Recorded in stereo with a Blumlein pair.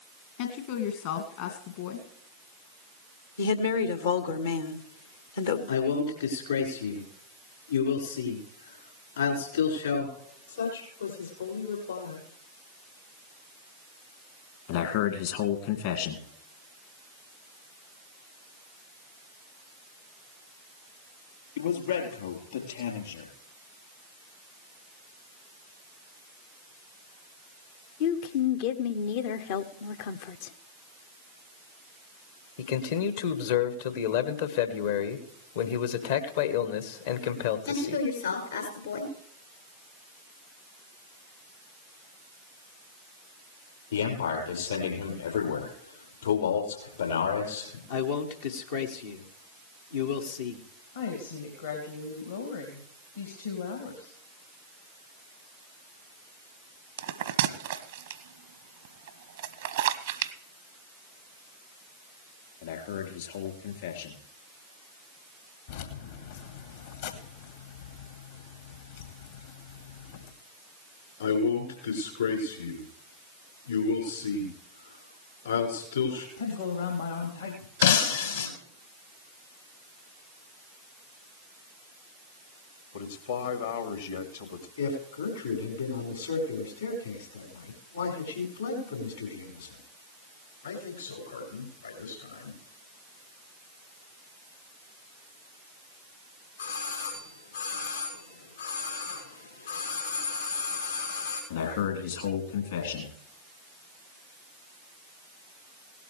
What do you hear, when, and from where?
0.4 s a woman speaking: 55° left, 2 m
3.4 s a woman speaking: 65° left, 1.6 m
5.7 s a man speaking: 65° left, 5 m
10.5 s a woman speaking: 65° left, 6.5 m
14.7 s a man speaking: 50° left, 2.0 m
21.6 s a man speaking: 60° left, 4 m
28.0 s a woman speaking: 50° left, 0.9 m
32.6 s a man speaking: 55° left, 1.4 m
37.7 s a woman speaking: 65° left, 5.5 m
43.9 s a man speaking: 65° left, 5.5 m
47.9 s a man speaking: 65° left, 1.2 m
51.0 s a woman speaking: 65° left, 2.5 m
57.0 s a bell: 60° right, 1.0 m
62.6 s a man speaking: 55° left, 3 m
65.7 s keys jangling: 60° left, 1.9 m
71.2 s a man speaking: 70° left, 5.5 m
76.4 s a man speaking: 70° left, 3 m
77.8 s breaking glass: 70° left, 3.5 m
82.9 s a man speaking: 65° left, 2 m
84.8 s a man speaking: 70° left, 5 m
90.6 s a man speaking: 70° left, 6.5 m
96.6 s a doorbell: 70° left, 6 m
101.5 s a man speaking: 60° left, 3 m